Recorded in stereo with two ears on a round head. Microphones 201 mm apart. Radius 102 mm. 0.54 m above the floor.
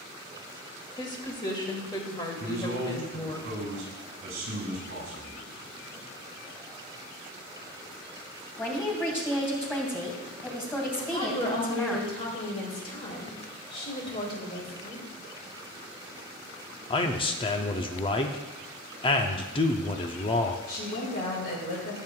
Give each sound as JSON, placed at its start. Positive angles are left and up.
{"t": 1.0, "sound": "a woman speaking", "side_deg": 20, "distance_m": 1.9}
{"t": 2.4, "sound": "a man speaking", "side_deg": -45, "distance_m": 4.5}
{"t": 8.6, "sound": "a man speaking", "side_deg": 10, "distance_m": 3.0}
{"t": 11.0, "sound": "a woman speaking", "side_deg": 25, "distance_m": 2.5}
{"t": 16.9, "sound": "a man speaking", "side_deg": 25, "distance_m": 0.7}
{"t": 20.7, "sound": "a woman speaking", "side_deg": 40, "distance_m": 2.5}